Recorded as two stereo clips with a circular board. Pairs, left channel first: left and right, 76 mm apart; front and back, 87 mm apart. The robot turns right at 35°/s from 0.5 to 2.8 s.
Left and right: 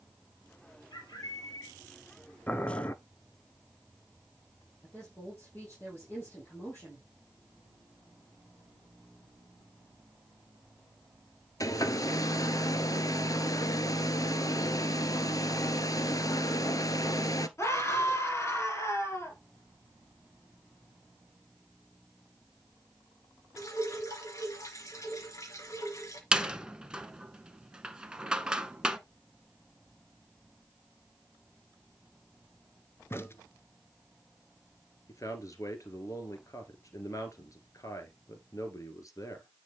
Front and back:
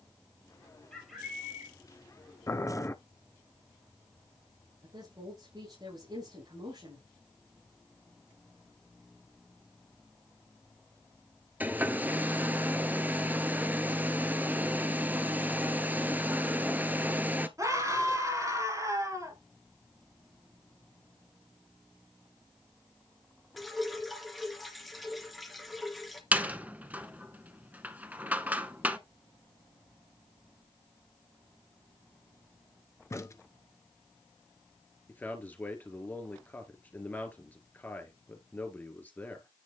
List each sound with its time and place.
0.9 s a bird: 85° left, 4 m; by 1.7 s 115° left, 4 m
2.5 s boiling: 35° left, 0.6 m; by 3.0 s 50° left, 0.6 m
4.8 s a woman speaking: 155° left, 4.5 m
11.6 s a hair dryer: 115° left, 0.7 m
17.6 s a scream: 135° left, 3.5 m
23.6 s dripping: 90° left, 1.9 m
26.3 s a door slam: 150° right, 0.8 m
33.1 s a crack: 45° left, 0.8 m
35.1 s a man speaking: 65° left, 2.0 m